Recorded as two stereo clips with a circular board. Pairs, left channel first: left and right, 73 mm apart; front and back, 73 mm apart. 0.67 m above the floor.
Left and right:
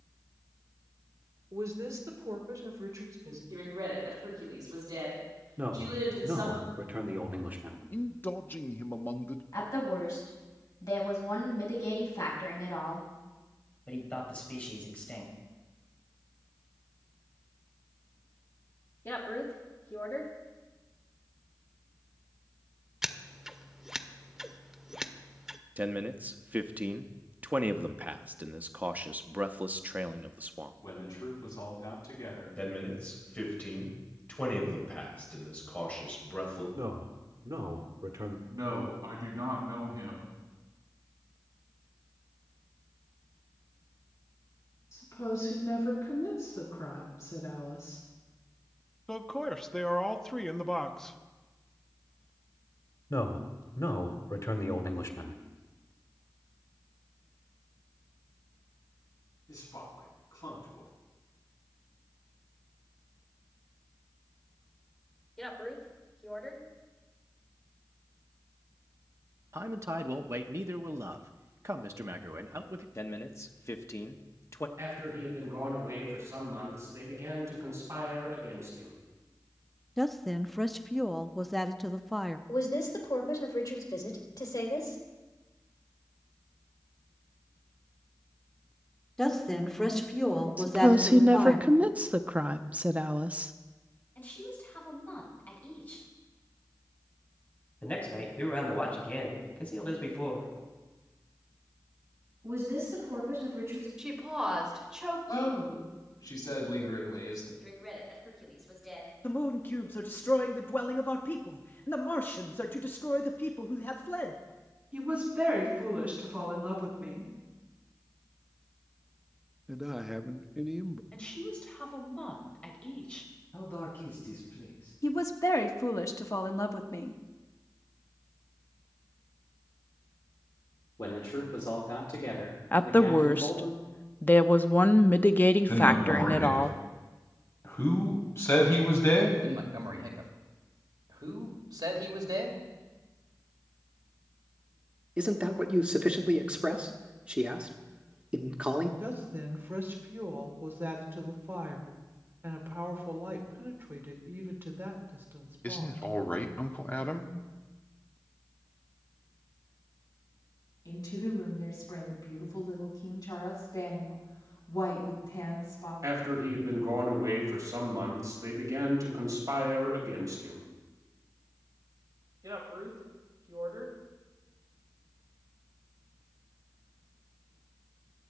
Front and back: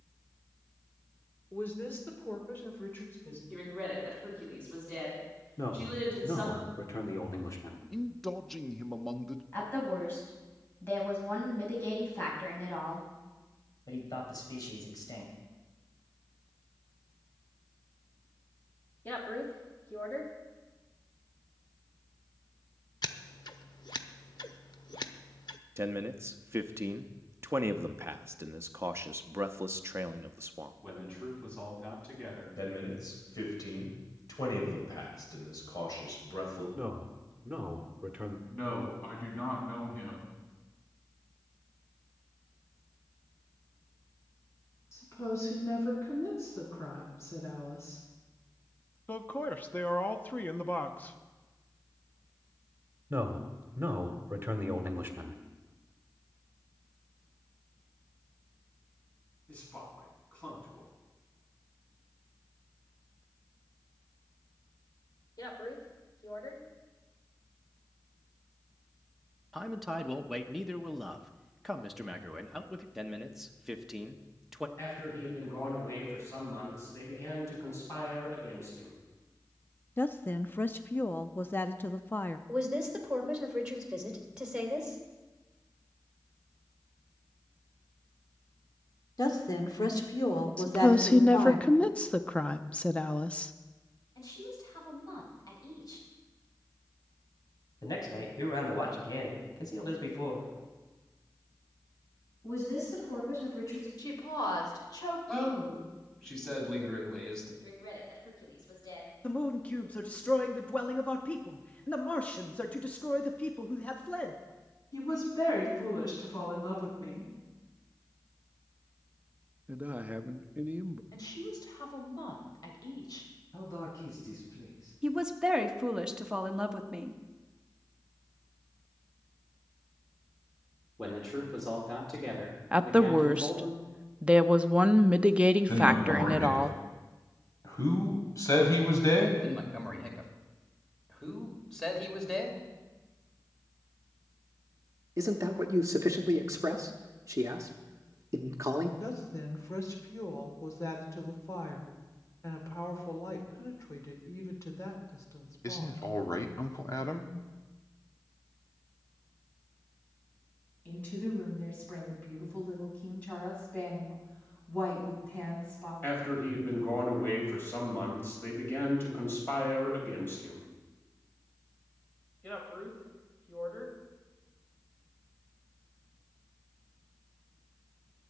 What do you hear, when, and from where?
1.5 s a woman speaking: 60° right, 1.7 m
3.5 s a woman speaking: 75° right, 5 m
5.6 s a man speaking: 30° right, 2.0 m
7.9 s a man speaking: 85° left, 0.6 m
9.5 s a woman speaking: 60° left, 4.5 m
13.9 s a man speaking: 20° left, 4 m
19.1 s a woman speaking: 50° left, 1.6 m
23.0 s scissors: 5° right, 0.6 m
25.8 s a man speaking: 150° right, 0.6 m
30.8 s a man speaking: 70° left, 5.5 m
32.6 s a man speaking: 20° left, 4 m
36.8 s a man speaking: 105° right, 1.8 m
38.5 s a man speaking: 65° right, 5 m
44.9 s a woman speaking: 45° left, 7.5 m
49.1 s a man speaking: 15° left, 0.8 m
53.1 s a man speaking: 125° left, 1.7 m
59.5 s a man speaking: 70° left, 6 m
65.4 s a woman speaking: 5° left, 2.5 m
69.5 s a man speaking: 90° right, 0.8 m
73.0 s a man speaking: 100° left, 0.9 m
74.8 s a man speaking: 45° right, 5.5 m
80.0 s a woman speaking: straight ahead, 0.5 m
82.5 s a woman speaking: 105° left, 2.5 m
89.2 s a woman speaking: 5° left, 1.6 m
90.6 s a woman speaking: 50° right, 0.5 m
94.2 s a woman speaking: 25° left, 4.5 m
97.8 s a man speaking: 20° left, 4 m
102.4 s a woman speaking: 40° right, 6.5 m
104.0 s a woman speaking: 10° right, 3 m
105.3 s a man speaking: 85° left, 5 m
107.6 s a woman speaking: straight ahead, 5.5 m
109.2 s a man speaking: 55° left, 0.9 m
114.9 s a woman speaking: 20° right, 6 m
119.7 s a man speaking: 170° right, 0.6 m
121.1 s a woman speaking: 15° left, 2.5 m
123.5 s a man speaking: 35° left, 5 m
125.0 s a woman speaking: 105° left, 1.0 m
131.0 s a man speaking: 85° left, 1.8 m
132.7 s a woman speaking: 125° left, 0.5 m
135.7 s a man speaking: 40° left, 3.5 m
139.4 s a man speaking: 80° right, 2.5 m
145.2 s a man speaking: 160° right, 0.9 m
149.0 s a woman speaking: 35° right, 2 m
155.6 s a man speaking: 30° left, 1.1 m
160.8 s a woman speaking: 70° left, 6 m
166.0 s a man speaking: 55° right, 4 m
172.4 s a woman speaking: 65° right, 3.5 m